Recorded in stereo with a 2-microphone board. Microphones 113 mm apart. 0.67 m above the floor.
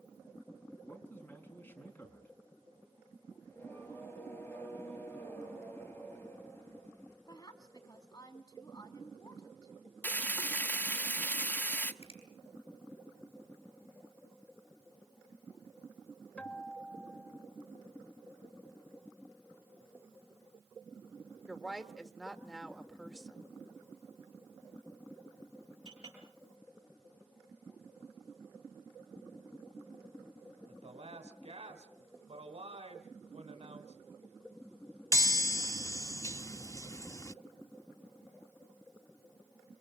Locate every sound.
0.8 s a man speaking: 15° left (ahead or behind), 6.5 m
3.4 s singing: 20° left (ahead or behind), 7.5 m
7.3 s a woman speaking: 35° left (ahead or behind), 5 m
10.0 s frying: 15° left (ahead or behind), 1.4 m
12.0 s a finger snap: 55° left (ahead or behind), 8.5 m
16.4 s a guitar: 10° left (ahead or behind), 3.5 m
21.5 s a woman speaking: centre (ahead or behind), 2.5 m
25.9 s a clink: 45° right (ahead or behind), 9 m
30.7 s a woman speaking: 75° right (ahead or behind), 2 m
35.1 s a chime: 30° left (ahead or behind), 0.7 m